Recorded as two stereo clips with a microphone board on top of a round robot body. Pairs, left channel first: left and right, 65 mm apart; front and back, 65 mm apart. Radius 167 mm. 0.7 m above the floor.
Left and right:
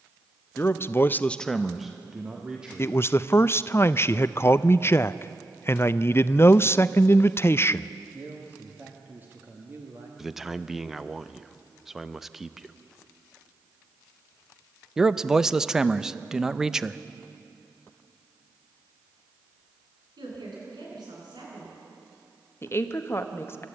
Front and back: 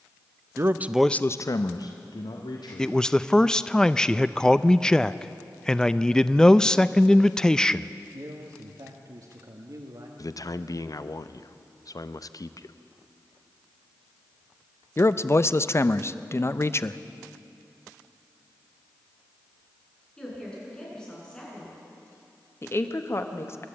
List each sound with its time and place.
0.6 s a man speaking: 140° left, 1.0 m; by 2.9 s 10° right, 2.5 m
2.8 s a man speaking: 75° left, 0.6 m
8.1 s a man speaking: 150° right, 1.8 m
10.2 s a man speaking: 5° right, 1.0 m
15.0 s a man speaking: 10° right, 0.8 m
20.2 s a woman speaking: 75° right, 8.5 m
22.6 s a woman speaking: 40° left, 1.5 m